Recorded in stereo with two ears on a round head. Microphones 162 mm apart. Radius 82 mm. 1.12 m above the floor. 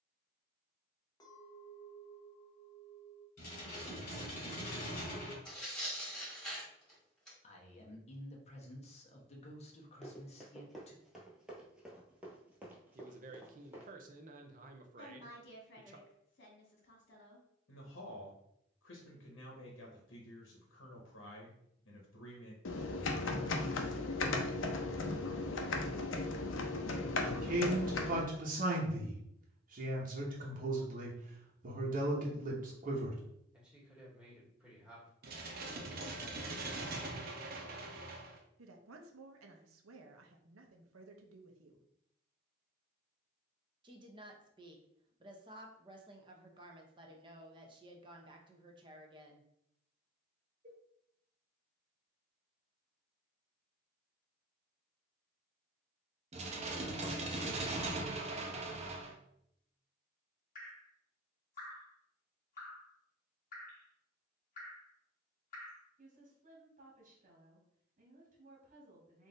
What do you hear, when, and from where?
1.2 s a clink: 20° left (ahead or behind), 1.0 m
3.4 s dishes clattering: 55° left (ahead or behind), 2.0 m
5.5 s tearing paper: 5° left (ahead or behind), 1.6 m
7.4 s a man speaking: 40° left (ahead or behind), 1.0 m
10.0 s running footsteps: centre (ahead or behind), 1.3 m; by 13.9 s 10° right (ahead or behind), 1.7 m
12.9 s a man speaking: 45° right (ahead or behind), 0.6 m
15.0 s a woman speaking: 70° left (ahead or behind), 1.4 m
17.7 s a man speaking: 75° left (ahead or behind), 0.9 m
22.6 s typing on a keyboard: 75° left (ahead or behind), 0.5 m
27.2 s a man speaking: 45° right (ahead or behind), 0.9 m
33.5 s a man speaking: 5° right (ahead or behind), 1.5 m
35.2 s dishes clattering: 55° right (ahead or behind), 0.7 m
38.6 s a woman speaking: 80° right, 0.7 m
43.8 s a woman speaking: 25° right (ahead or behind), 0.7 m
50.6 s a cowbell: 45° right (ahead or behind), 1.2 m
56.3 s dishes clattering: 35° right (ahead or behind), 0.7 m
60.5 s dripping: 50° left (ahead or behind), 1.2 m
66.0 s a woman speaking: 45° right (ahead or behind), 1.3 m